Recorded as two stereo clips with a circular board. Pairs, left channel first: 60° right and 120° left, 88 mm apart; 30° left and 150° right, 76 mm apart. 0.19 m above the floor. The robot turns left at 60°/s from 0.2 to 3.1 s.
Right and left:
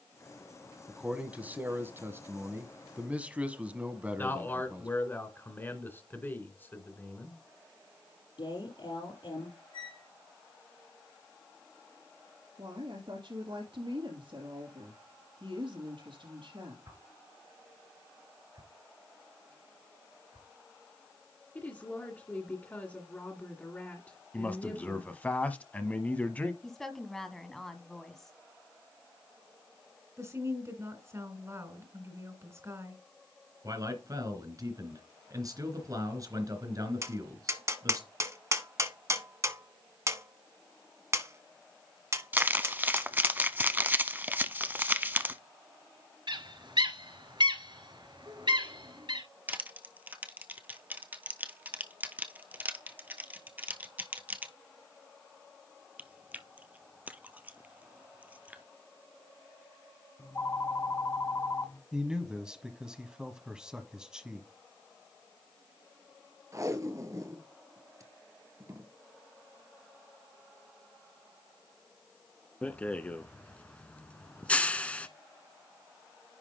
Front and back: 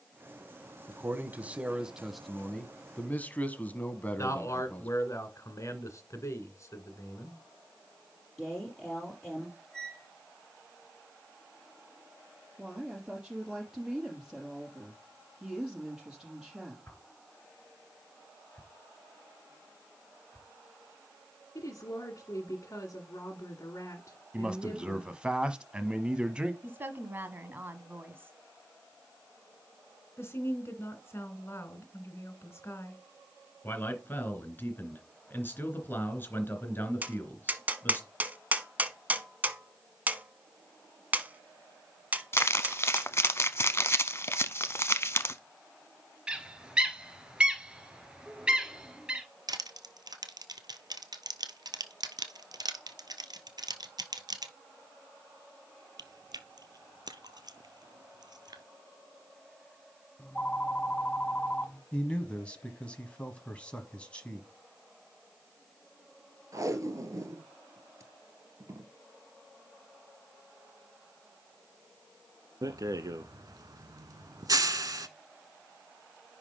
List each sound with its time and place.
0.9 s a man speaking: 160° right, 1.2 m; by 4.9 s 65° left, 1.2 m
4.2 s a man speaking: straight ahead, 2 m
8.4 s a woman speaking: 55° right, 5 m
9.7 s a squeak: 50° right, 3.5 m
12.6 s a woman speaking: 130° left, 4.5 m
16.9 s a whoosh: 90° left, 3 m
21.6 s a woman speaking: 5° left, 1.8 m
24.3 s a man speaking: 95° right, 1.0 m
26.6 s a woman speaking: 140° right, 1.4 m
30.2 s a woman speaking: 75° left, 2.5 m
33.6 s a man speaking: 90° left, 2.5 m
37.0 s tapping: 155° left, 1.0 m
42.3 s crumpling: 65° left, 0.5 m
46.3 s a bird: 135° left, 1.5 m
49.5 s crushing: 170° right, 1.0 m
56.0 s chewing: 170° right, 0.7 m
60.2 s a phone ringing: 25° right, 1.0 m
61.9 s a man speaking: 60° left, 1.0 m
66.5 s tape being pulled: 170° left, 1.2 m
72.6 s a rattle: 130° right, 0.8 m